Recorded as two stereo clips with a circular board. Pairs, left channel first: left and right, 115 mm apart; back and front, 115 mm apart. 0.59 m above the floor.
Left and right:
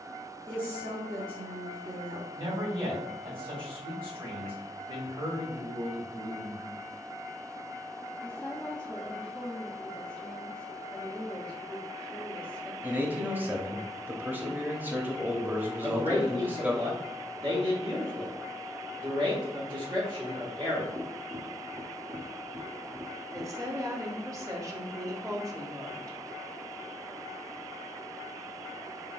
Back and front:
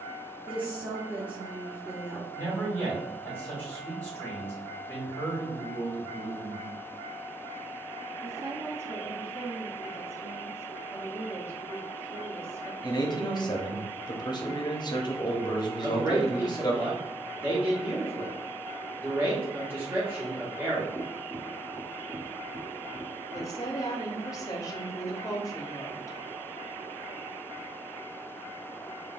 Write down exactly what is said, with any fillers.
It's so good to me, too. Never yet had such sweet strains been heard in the world of blue. The sidewalks were overflowing with pedestrians, and the windows flew, filled with In eighteen oh spectators. seven, the perseverance search of Olbers was The great ultimately piece of discovered. luck. They did beautifully. The rate of description of error. They set out in procession through the poultry yard.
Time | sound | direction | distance
0.5 | a woman speaking | 70° right | 0.9 m
2.3 | a man speaking | 110° right | 2 m
8.2 | a woman speaking | 20° left | 0.6 m
12.8 | a man speaking | 155° right | 0.7 m
15.8 | a man speaking | 65° right | 1.0 m
20.9 | tapping | 65° right | 1.3 m
23.3 | a woman speaking | 135° right | 0.8 m